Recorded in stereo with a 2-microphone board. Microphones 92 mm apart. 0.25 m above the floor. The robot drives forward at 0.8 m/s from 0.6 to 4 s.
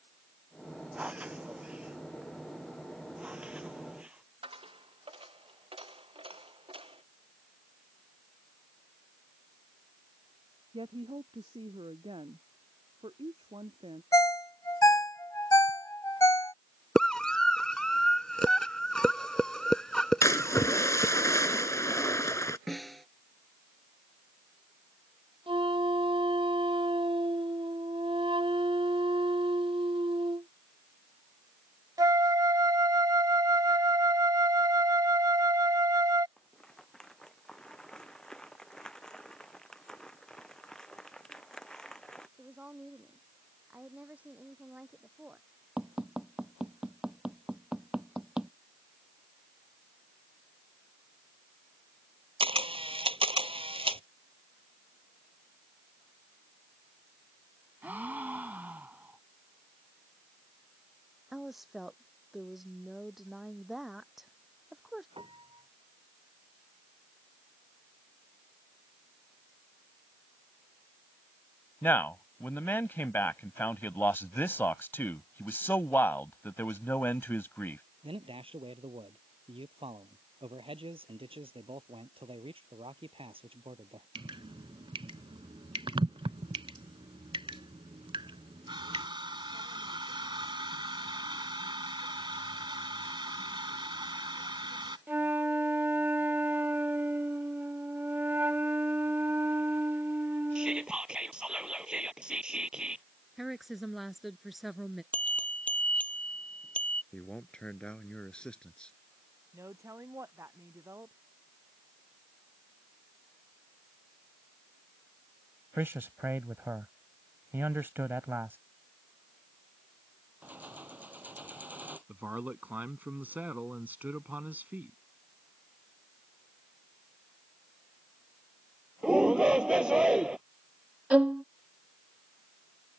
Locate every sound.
0.9 s breathing: 15° right (ahead or behind); by 4.2 s 10° right (ahead or behind)
4.4 s a dropped coin: 75° right (ahead or behind)
10.7 s a woman speaking: 70° right (ahead or behind)
14.1 s a ringtone: 35° left (ahead or behind)
16.9 s a scream: 5° left (ahead or behind)
20.2 s a splash: 35° left (ahead or behind)
22.7 s a snare drum: centre (ahead or behind)
25.5 s a flute: 65° right (ahead or behind)
32.0 s a flute: 45° right (ahead or behind)
36.4 s a rattle: 5° left (ahead or behind)
42.4 s a woman speaking: 15° right (ahead or behind)
45.8 s tapping: 10° right (ahead or behind)
52.4 s a camera shutter: 75° right (ahead or behind)
57.8 s a gasp: 20° right (ahead or behind)
61.3 s a woman speaking: centre (ahead or behind)
65.2 s a piano: 70° right (ahead or behind)
71.8 s a man speaking: 20° left (ahead or behind)
78.0 s a man speaking: 80° right
84.2 s dripping: 70° right (ahead or behind)
88.7 s crushing: 60° right (ahead or behind)
95.1 s a flute: 20° right (ahead or behind)
100.5 s whispering: 10° right (ahead or behind)
103.4 s a woman speaking: centre (ahead or behind)
105.1 s a bell: 15° left (ahead or behind)
107.1 s a man speaking: 10° left (ahead or behind)
109.5 s a woman speaking: 30° right (ahead or behind)
115.8 s a man speaking: 25° right (ahead or behind)
120.4 s keys jangling: 20° right (ahead or behind)
122.1 s a man speaking: 20° right (ahead or behind)
129.0 s a shout: 10° right (ahead or behind)
131.1 s a violin: 15° right (ahead or behind)